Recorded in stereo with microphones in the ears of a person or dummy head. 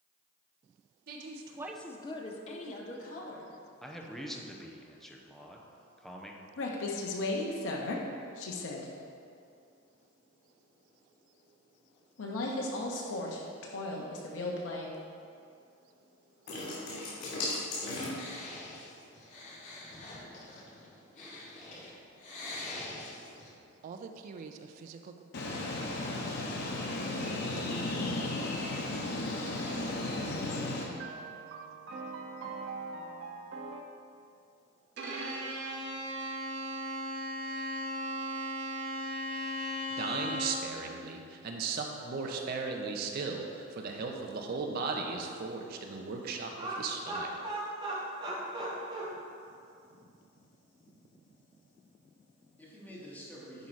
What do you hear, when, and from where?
1.1 s a woman speaking: 55° right (ahead or behind), 0.9 m; by 3.5 s 60° left (ahead or behind), 2.5 m
3.8 s a man speaking: 5° left (ahead or behind), 0.9 m
6.6 s a woman speaking: 70° left (ahead or behind), 1.2 m
12.2 s a woman speaking: 75° left (ahead or behind), 1.3 m
16.5 s dripping: 60° left (ahead or behind), 2.5 m
18.2 s whispering: 50° left (ahead or behind), 2.5 m
23.8 s a woman speaking: 50° right (ahead or behind), 0.6 m
25.3 s a bird: 55° left (ahead or behind), 0.9 m
31.0 s a piano: 75° right (ahead or behind), 0.9 m
35.0 s a violin: 65° right (ahead or behind), 1.2 m
39.9 s a man speaking: 55° right (ahead or behind), 1.0 m
46.6 s laughter: 25° right (ahead or behind), 2 m
52.6 s a man speaking: 10° left (ahead or behind), 2.5 m